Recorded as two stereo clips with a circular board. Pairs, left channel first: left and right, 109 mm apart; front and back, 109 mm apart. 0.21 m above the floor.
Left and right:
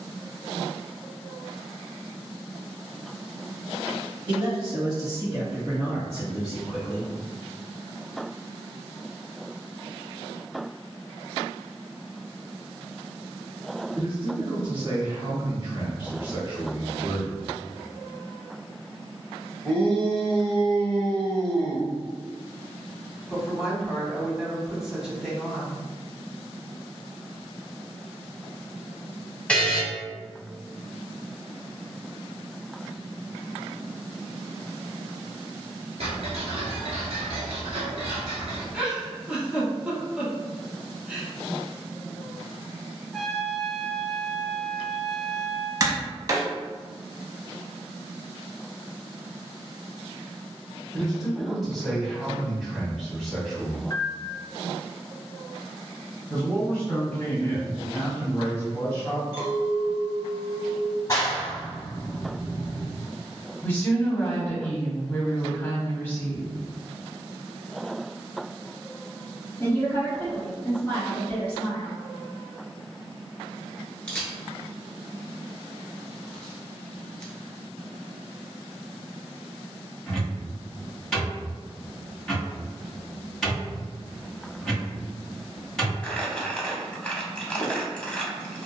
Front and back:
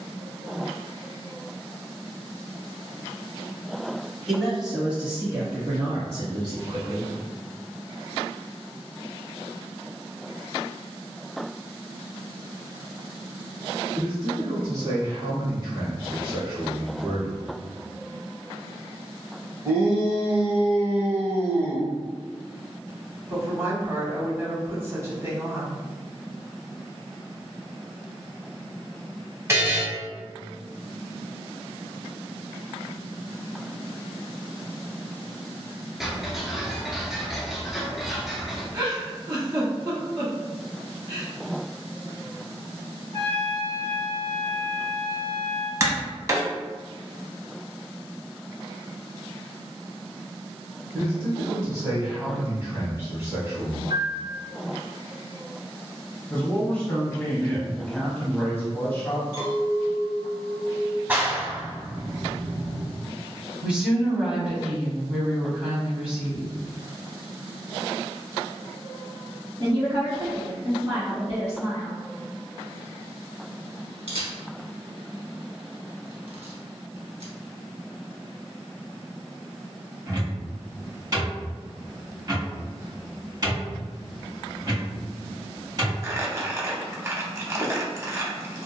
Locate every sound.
4.3 s a man speaking: 90° right, 1.5 m; by 7.1 s 165° right, 2 m
13.9 s a man speaking: 155° right, 1.6 m
19.6 s a shout: 155° left, 1.3 m
23.3 s a woman speaking: 165° right, 1.0 m
29.5 s a buzzer: 155° left, 1.2 m
36.0 s ticking: 90° right, 1.0 m
38.7 s a giggle: 160° right, 0.9 m
43.1 s a trumpet: straight ahead, 0.7 m
45.8 s tapping: 135° right, 0.6 m
50.9 s a man speaking: 175° left, 1.2 m
53.9 s a piano: 145° left, 0.6 m
56.3 s a man speaking: 50° left, 1.6 m
59.3 s a clink: 150° right, 2.0 m
61.1 s a clap: 120° left, 0.9 m
63.6 s a woman speaking: 120° left, 1.3 m
69.6 s a woman speaking: 155° left, 1.8 m
74.1 s a camera shutter: 170° left, 0.9 m
80.1 s a cupboard door: 170° left, 1.8 m
86.0 s crumpling: 155° left, 0.6 m